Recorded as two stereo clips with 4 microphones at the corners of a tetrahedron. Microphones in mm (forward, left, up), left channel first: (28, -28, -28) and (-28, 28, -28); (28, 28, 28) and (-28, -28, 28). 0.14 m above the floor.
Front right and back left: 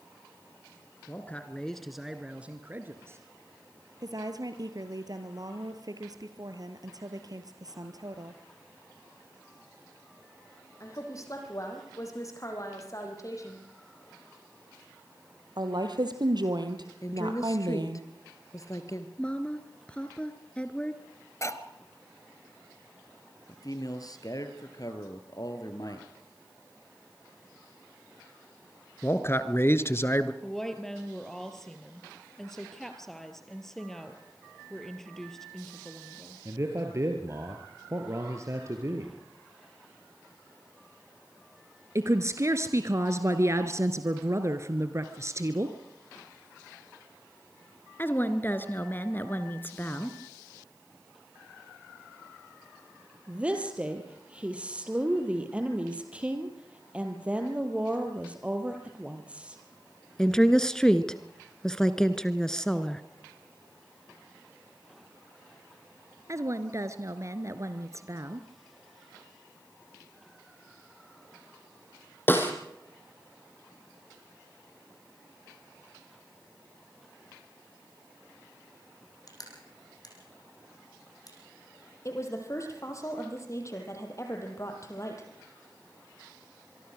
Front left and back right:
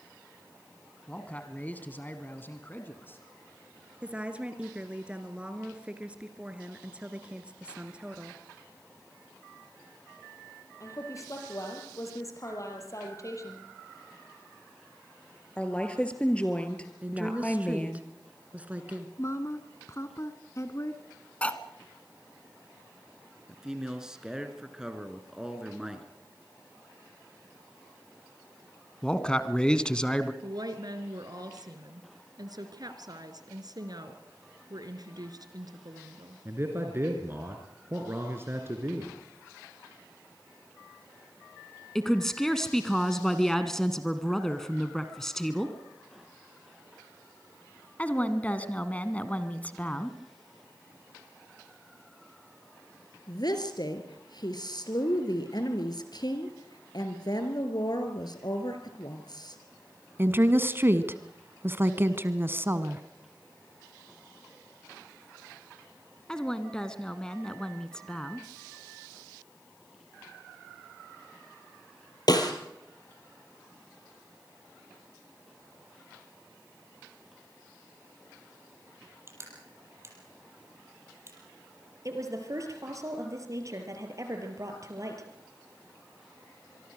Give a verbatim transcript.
Walcott raised his eyebrows incredulous. His eyes ran eagerly down the long row of figures before him until they came to the sum total. "I hope you slept well," was Miss Carlyle's salutation. "Our life has been joined, and not by man." Was like a Mama, Papa, Edward. The females scattered for cover with all their might. Walcott raised his eyebrows. The white men were all seamen, and so capsize and sing out were introduced into the lingo. "And if I did, Ma, what wrong is that to do?" "It could scarce be caused by the absence of her brother from the breakfast table." "As one does know men that one meets about." "This day he slew the enemy's king, and then the war was over at once." Entering a street was like entering a cellar. "As one does know men that one meets about." It was the first fossil of this nature that had ever been brought to light.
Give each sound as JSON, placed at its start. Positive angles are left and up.
{"t": 1.1, "sound": "a man speaking", "azimuth_deg": -15, "distance_m": 1.5}
{"t": 4.0, "sound": "a woman speaking", "azimuth_deg": 150, "distance_m": 2.0}
{"t": 10.8, "sound": "a woman speaking", "azimuth_deg": 0, "distance_m": 5.5}
{"t": 15.6, "sound": "a woman speaking", "azimuth_deg": 120, "distance_m": 3.0}
{"t": 17.0, "sound": "a woman speaking", "azimuth_deg": -70, "distance_m": 1.8}
{"t": 19.2, "sound": "a woman speaking", "azimuth_deg": 25, "distance_m": 1.5}
{"t": 21.4, "sound": "cutlery clinking", "azimuth_deg": -20, "distance_m": 1.1}
{"t": 23.5, "sound": "a man speaking", "azimuth_deg": -55, "distance_m": 2.5}
{"t": 29.0, "sound": "a man speaking", "azimuth_deg": -25, "distance_m": 1.2}
{"t": 30.4, "sound": "a woman speaking", "azimuth_deg": -130, "distance_m": 2.5}
{"t": 36.5, "sound": "a man speaking", "azimuth_deg": 175, "distance_m": 2.5}
{"t": 42.0, "sound": "a woman speaking", "azimuth_deg": 125, "distance_m": 1.5}
{"t": 48.0, "sound": "a woman speaking", "azimuth_deg": -10, "distance_m": 1.6}
{"t": 53.3, "sound": "a woman speaking", "azimuth_deg": 60, "distance_m": 3.5}
{"t": 60.2, "sound": "a woman speaking", "azimuth_deg": -120, "distance_m": 1.2}
{"t": 66.3, "sound": "a woman speaking", "azimuth_deg": 120, "distance_m": 1.5}
{"t": 72.3, "sound": "a snare drum", "azimuth_deg": 15, "distance_m": 3.0}
{"t": 79.3, "sound": "crushing", "azimuth_deg": -80, "distance_m": 5.5}
{"t": 82.0, "sound": "a woman speaking", "azimuth_deg": -95, "distance_m": 4.5}